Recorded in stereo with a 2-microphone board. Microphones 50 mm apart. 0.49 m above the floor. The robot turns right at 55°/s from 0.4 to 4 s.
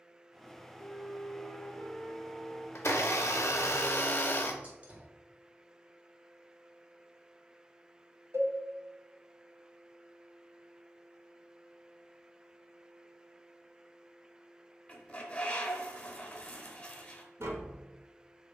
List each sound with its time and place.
0.8 s a flute: 80° left, 1.4 m; by 2.6 s 175° right, 1.4 m
2.8 s a blender: 60° left, 0.6 m; by 4.5 s 130° left, 0.6 m
4.6 s a gunshot: 25° right (ahead or behind), 1.1 m
8.3 s a cowbell: 65° right (ahead or behind), 0.7 m
14.9 s a bird: 25° left (ahead or behind), 0.7 m
17.4 s tapping: 60° right (ahead or behind), 0.7 m